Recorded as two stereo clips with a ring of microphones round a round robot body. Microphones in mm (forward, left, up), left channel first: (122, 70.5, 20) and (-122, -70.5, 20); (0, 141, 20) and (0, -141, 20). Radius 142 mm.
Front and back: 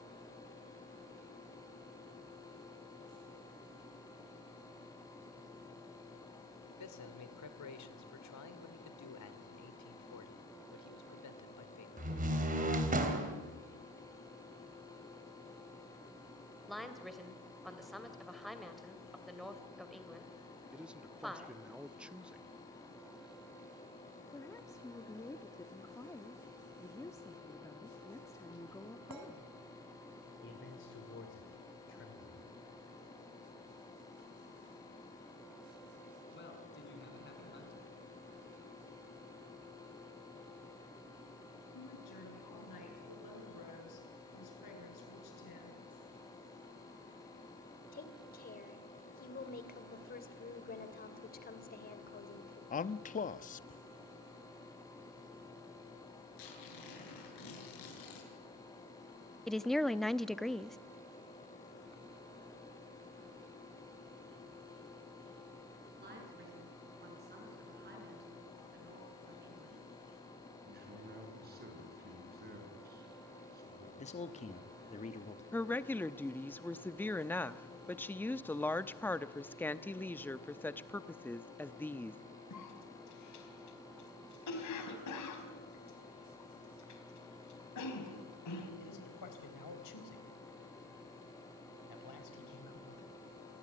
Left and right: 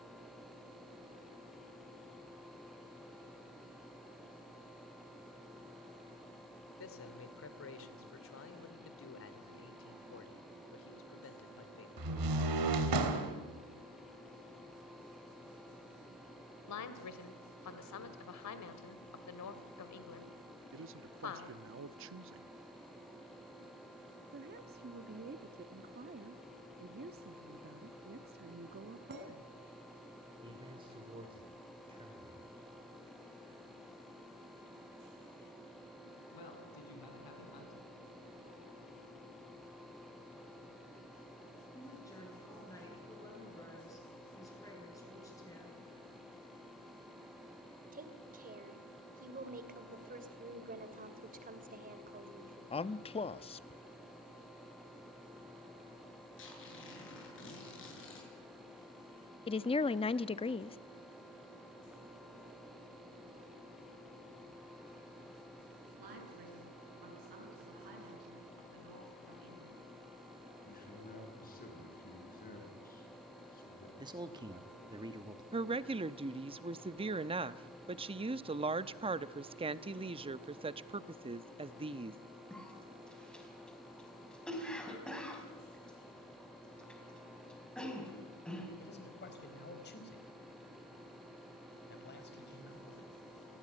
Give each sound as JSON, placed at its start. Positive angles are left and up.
{"t": 6.8, "sound": "a man speaking", "azimuth_deg": 50, "distance_m": 2.5}
{"t": 12.0, "sound": "a door slam", "azimuth_deg": -90, "distance_m": 2.5}
{"t": 16.7, "sound": "a woman speaking", "azimuth_deg": 120, "distance_m": 2.5}
{"t": 20.7, "sound": "a man speaking", "azimuth_deg": -65, "distance_m": 0.8}
{"t": 24.3, "sound": "a woman speaking", "azimuth_deg": -45, "distance_m": 0.9}
{"t": 29.1, "sound": "a clink", "azimuth_deg": -145, "distance_m": 4.0}
{"t": 30.4, "sound": "a man speaking", "azimuth_deg": -20, "distance_m": 2.0}
{"t": 36.3, "sound": "a man speaking", "azimuth_deg": 85, "distance_m": 6.5}
{"t": 41.7, "sound": "a woman speaking", "azimuth_deg": 10, "distance_m": 9.0}
{"t": 47.9, "sound": "a woman speaking", "azimuth_deg": -30, "distance_m": 2.5}
{"t": 52.7, "sound": "a man speaking", "azimuth_deg": 45, "distance_m": 0.6}
{"t": 56.4, "sound": "tearing paper", "azimuth_deg": 40, "distance_m": 9.0}
{"t": 59.5, "sound": "a woman speaking", "azimuth_deg": 115, "distance_m": 0.6}
{"t": 66.0, "sound": "a woman speaking", "azimuth_deg": -95, "distance_m": 7.5}
{"t": 70.7, "sound": "a man speaking", "azimuth_deg": 150, "distance_m": 6.5}
{"t": 74.0, "sound": "a man speaking", "azimuth_deg": -25, "distance_m": 1.2}
{"t": 75.5, "sound": "a woman speaking", "azimuth_deg": -45, "distance_m": 0.7}
{"t": 82.5, "sound": "a cough", "azimuth_deg": 5, "distance_m": 5.0}
{"t": 88.8, "sound": "a man speaking", "azimuth_deg": 35, "distance_m": 4.5}